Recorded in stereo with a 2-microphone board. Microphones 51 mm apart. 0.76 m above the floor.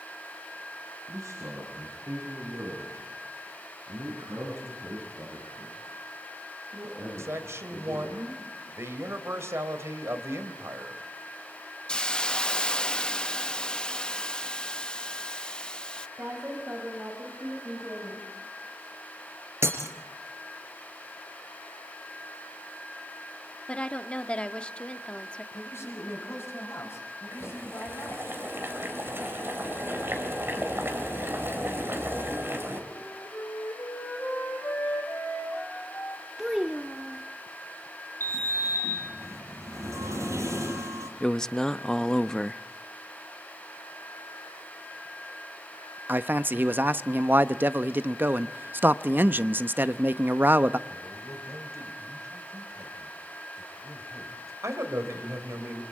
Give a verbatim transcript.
Easter and Hebrew words. New contemplate Bible. Section one, the universality of the empire. Passage for the latitude interval. But I don't know that I wish to influence her. We're close to her house. You can see why It was not all over. I fancy he was asking him why the devil he didn't go and stop the engines instead of making a row about... I don't know that you have no meaning.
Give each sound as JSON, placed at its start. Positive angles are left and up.
{"t": 1.1, "sound": "a man speaking", "side_deg": -80, "distance_m": 6.0}
{"t": 7.2, "sound": "a man speaking", "side_deg": -60, "distance_m": 3.0}
{"t": 11.9, "sound": "a hiss", "side_deg": 20, "distance_m": 0.6}
{"t": 16.2, "sound": "a woman speaking", "side_deg": -40, "distance_m": 4.0}
{"t": 19.6, "sound": "breaking glass", "side_deg": -65, "distance_m": 3.0}
{"t": 23.7, "sound": "a woman speaking", "side_deg": 25, "distance_m": 1.1}
{"t": 25.5, "sound": "a man speaking", "side_deg": 55, "distance_m": 6.5}
{"t": 27.3, "sound": "boiling", "side_deg": -50, "distance_m": 4.0}
{"t": 32.9, "sound": "a flute", "side_deg": 50, "distance_m": 6.0}
{"t": 36.4, "sound": "a child speaking", "side_deg": -10, "distance_m": 1.0}
{"t": 38.2, "sound": "a sliding door", "side_deg": -75, "distance_m": 8.5}
{"t": 41.2, "sound": "a man speaking", "side_deg": 15, "distance_m": 0.6}
{"t": 46.1, "sound": "a man speaking", "side_deg": -40, "distance_m": 0.6}
{"t": 50.9, "sound": "a man speaking", "side_deg": -75, "distance_m": 3.5}
{"t": 54.6, "sound": "a man speaking", "side_deg": -80, "distance_m": 3.5}